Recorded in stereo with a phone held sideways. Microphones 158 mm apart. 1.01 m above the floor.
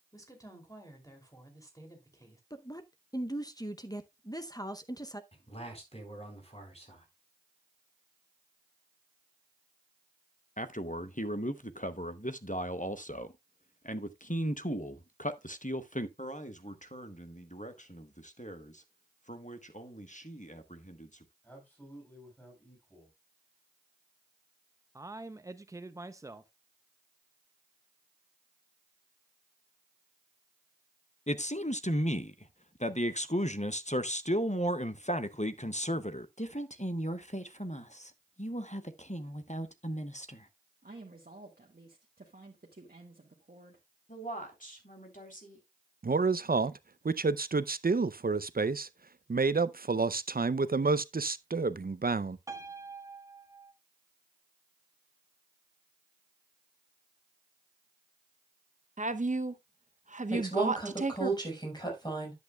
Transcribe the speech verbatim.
Mousqueton inquired, therefore, the state of the case. But what induced you to get this house into such... At last they were on the far side. Afterward, he removed the cover of this dial also, and with keen tool cut the steel finger. Her eyes were turned in the direction of the stairs, from which only she apprehended surprise. Absolutely without equal. I'm educated myself. It seems to me that the exclusionists are still more emphatically conservative. Different in your fate from us. You will have a king without a minister. I am resolved, at least, to find the two ends of the cord. The watch, murmured Darcy. Nora's heart, which had stood still for a space, made up for lost time with a most disturbing bound. Have you... Have you got to take her... Makes one cup of cold chicken cut fine.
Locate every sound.
0.1 s a woman speaking: 20° left (ahead or behind), 3 m
2.5 s a woman speaking: 25° left (ahead or behind), 0.7 m
5.3 s a man speaking: 40° left (ahead or behind), 4 m
10.6 s a man speaking: 55° left (ahead or behind), 0.8 m
16.2 s a man speaking: 50° left (ahead or behind), 1.2 m
21.4 s a man speaking: 10° left (ahead or behind), 5.5 m
24.9 s a man speaking: 20° right (ahead or behind), 0.5 m
31.3 s a man speaking: 45° left (ahead or behind), 0.6 m
36.4 s a woman speaking: 45° left (ahead or behind), 0.9 m
40.8 s a woman speaking: 70° right (ahead or behind), 1.4 m
44.1 s a woman speaking: 55° left (ahead or behind), 3 m
46.0 s a man speaking: 65° right (ahead or behind), 0.5 m
52.5 s a piano: 20° right (ahead or behind), 1.4 m
59.0 s a woman speaking: 50° right (ahead or behind), 0.8 m
60.3 s a woman speaking: 25° left (ahead or behind), 5 m